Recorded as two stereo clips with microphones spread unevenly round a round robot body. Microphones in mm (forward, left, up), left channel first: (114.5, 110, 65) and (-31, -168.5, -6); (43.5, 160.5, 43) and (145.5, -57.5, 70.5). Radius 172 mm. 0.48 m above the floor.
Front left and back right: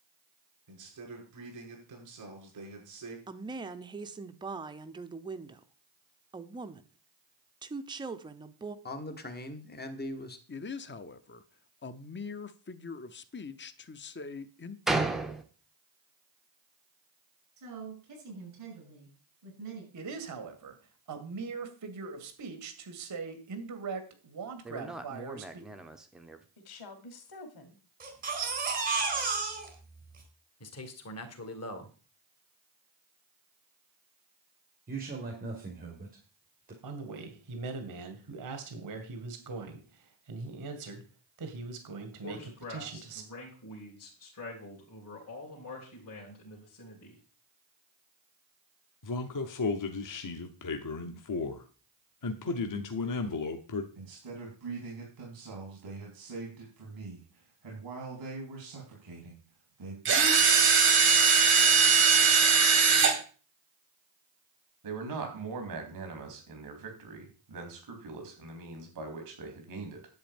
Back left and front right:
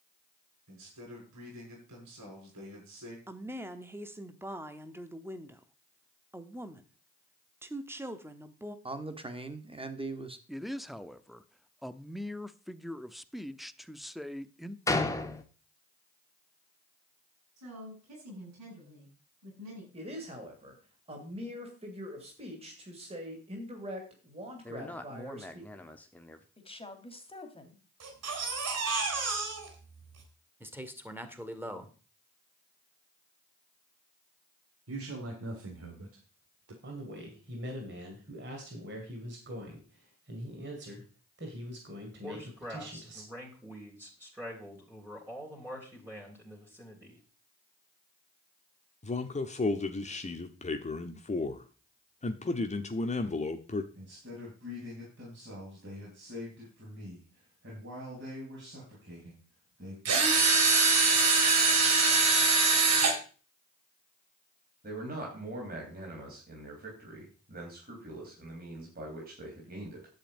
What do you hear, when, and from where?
0.7 s a man speaking: 95° right, 7 m
3.3 s a woman speaking: 145° right, 0.8 m
8.8 s a man speaking: straight ahead, 1.5 m
10.5 s a man speaking: 40° left, 0.7 m
14.9 s a door slam: 175° left, 0.9 m
17.6 s a woman speaking: 90° right, 7.5 m
19.9 s a man speaking: 135° right, 2.5 m
24.6 s a man speaking: straight behind, 0.9 m
26.6 s a woman speaking: 50° left, 2.5 m
28.0 s a baby crying: 60° right, 4 m
30.6 s a man speaking: 20° left, 2.5 m
34.9 s a man speaking: 70° right, 2 m
36.8 s a man speaking: 120° right, 2 m
42.2 s a man speaking: 20° left, 3.5 m
49.0 s a man speaking: 75° left, 1.0 m
54.0 s a man speaking: 120° right, 4 m
60.0 s a drill: 75° right, 3.5 m
64.8 s a man speaking: 125° right, 3.5 m